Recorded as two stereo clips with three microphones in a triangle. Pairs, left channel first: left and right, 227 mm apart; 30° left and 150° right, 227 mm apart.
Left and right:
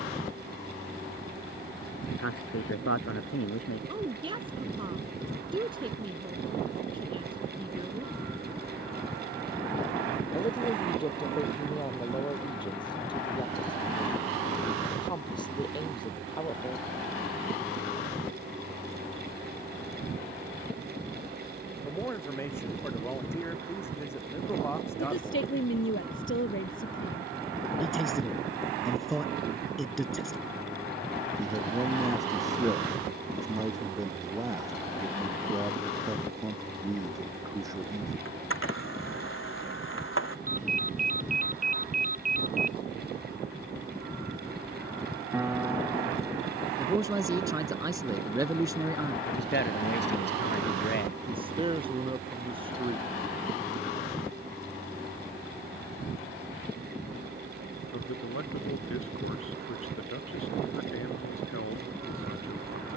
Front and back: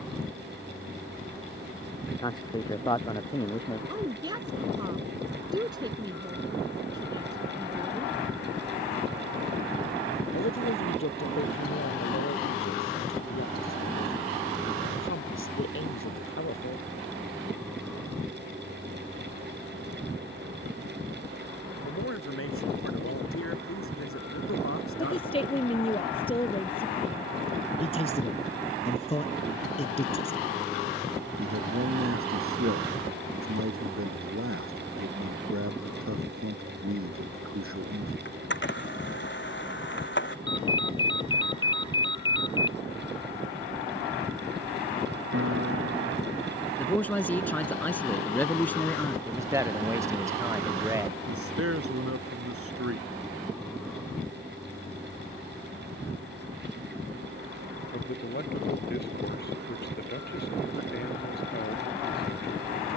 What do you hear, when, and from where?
2.1 s a man speaking: 100° left
3.9 s a woman speaking: 110° right
10.3 s a woman speaking: 20° left
21.9 s a man speaking: 10° left
25.0 s a woman speaking: 90° left
27.8 s a man speaking: straight ahead
31.4 s a man speaking: 165° right
38.2 s a camera shutter: 65° left
40.5 s a ringtone: 40° right
45.3 s a piano: 170° right
46.8 s a man speaking: 40° right
49.3 s a man speaking: 135° left
51.3 s a man speaking: 155° right
57.9 s a man speaking: 75° left